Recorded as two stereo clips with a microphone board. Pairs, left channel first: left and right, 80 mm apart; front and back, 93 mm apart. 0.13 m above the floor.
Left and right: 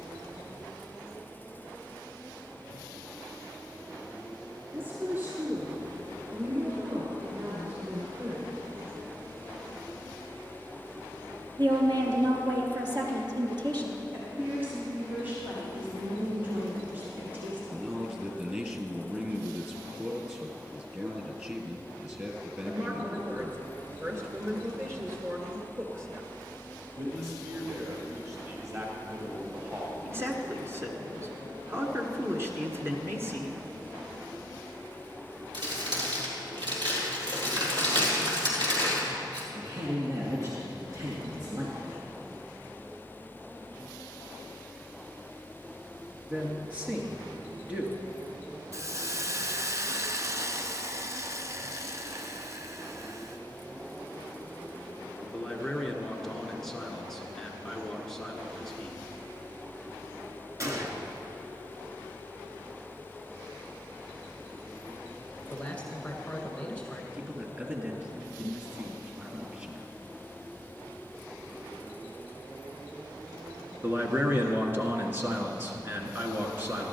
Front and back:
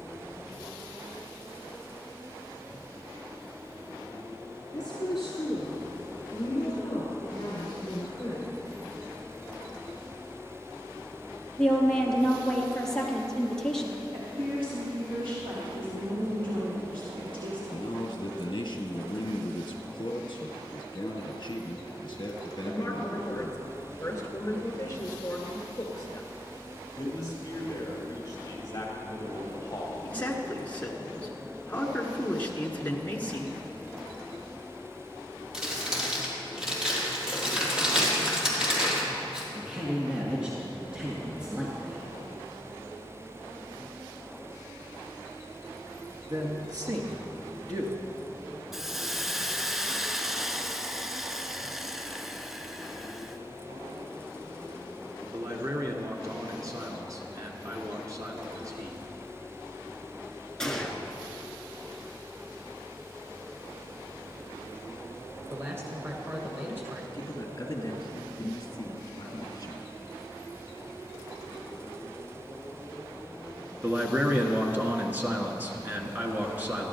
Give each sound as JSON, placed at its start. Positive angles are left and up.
{"t": 4.7, "sound": "a woman speaking", "azimuth_deg": -30, "distance_m": 4.0}
{"t": 11.6, "sound": "a woman speaking", "azimuth_deg": -85, "distance_m": 3.0}
{"t": 14.1, "sound": "a woman speaking", "azimuth_deg": -155, "distance_m": 6.0}
{"t": 17.7, "sound": "a man speaking", "azimuth_deg": -25, "distance_m": 2.0}
{"t": 22.6, "sound": "a woman speaking", "azimuth_deg": -45, "distance_m": 2.5}
{"t": 27.0, "sound": "a man speaking", "azimuth_deg": -45, "distance_m": 3.5}
{"t": 30.0, "sound": "a man speaking", "azimuth_deg": -60, "distance_m": 1.7}
{"t": 35.5, "sound": "crumpling", "azimuth_deg": -100, "distance_m": 3.5}
{"t": 39.5, "sound": "a man speaking", "azimuth_deg": -105, "distance_m": 2.0}
{"t": 46.3, "sound": "a man speaking", "azimuth_deg": -155, "distance_m": 2.5}
{"t": 48.7, "sound": "a hiss", "azimuth_deg": -95, "distance_m": 0.6}
{"t": 55.3, "sound": "a man speaking", "azimuth_deg": 170, "distance_m": 1.6}
{"t": 60.6, "sound": "a gunshot", "azimuth_deg": -80, "distance_m": 1.5}
{"t": 65.5, "sound": "a man speaking", "azimuth_deg": 145, "distance_m": 1.7}
{"t": 67.1, "sound": "a man speaking", "azimuth_deg": -30, "distance_m": 3.0}
{"t": 73.8, "sound": "a man speaking", "azimuth_deg": -125, "distance_m": 1.6}